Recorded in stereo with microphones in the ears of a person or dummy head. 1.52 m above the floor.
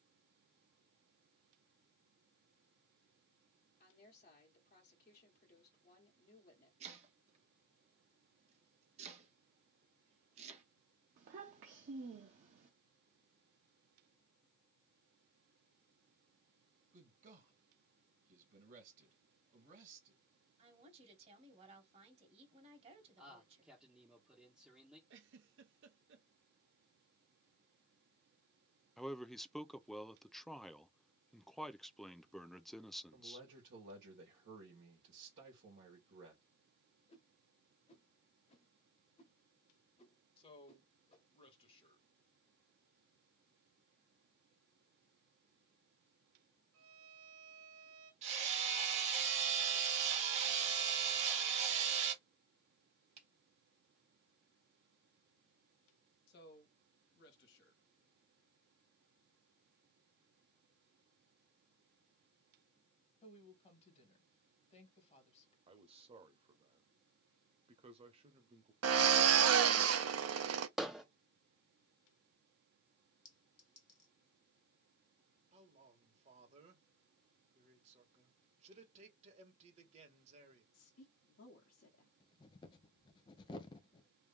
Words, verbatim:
On their side, the prosecution produced one new witness. Puppy. Good God. He's been arrested. Arrested. I want you to tell me what I'll find to eat when I go to the ah, butcher. Captain Nemo put in serenely. However, he spoke up well at the trial and quite explained Bernard's innocence. From ledger to ledger they hurry me to stifle my regret. So, rest assured. So, rest assured. So we will come to dinner. Thank the fathers. I was sorry for that, because I should have been... How long, father, queried Sorka, should it take to empty the Genzeri? Speak lower, said Ethel.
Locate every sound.
3.8 s a woman speaking: 45° left (ahead or behind), 1.5 m
6.8 s chopping: 40° right (ahead or behind), 1.0 m
11.2 s a child speaking: 45° right (ahead or behind), 0.6 m
16.9 s a man speaking: 50° right (ahead or behind), 1.9 m
20.6 s a woman speaking: 35° right (ahead or behind), 1.6 m
23.2 s a man speaking: 5° right (ahead or behind), 1.2 m
25.1 s a giggle: 65° right (ahead or behind), 0.8 m
29.0 s a man speaking: 5° left (ahead or behind), 0.5 m
33.1 s a man speaking: 60° right (ahead or behind), 1.4 m
37.1 s a whoosh: 30° left (ahead or behind), 0.8 m
40.4 s a man speaking: 35° left (ahead or behind), 1.6 m
46.7 s a violin: 85° right, 1.3 m
48.2 s hammering: 40° right (ahead or behind), 1.2 m
53.2 s a finger snap: 40° right (ahead or behind), 1.8 m
56.3 s a man speaking: 65° left (ahead or behind), 1.4 m
63.2 s a woman speaking: 40° left (ahead or behind), 1.8 m
65.7 s a man speaking: 30° right (ahead or behind), 0.8 m
68.8 s a drill: 75° right (ahead or behind), 0.5 m
70.8 s hammering: centre (ahead or behind), 1.1 m
73.2 s a clink: 25° left (ahead or behind), 1.4 m
75.5 s a man speaking: 35° right (ahead or behind), 1.5 m
80.7 s a woman speaking: 85° left, 1.0 m
82.2 s breathing: 25° left (ahead or behind), 0.6 m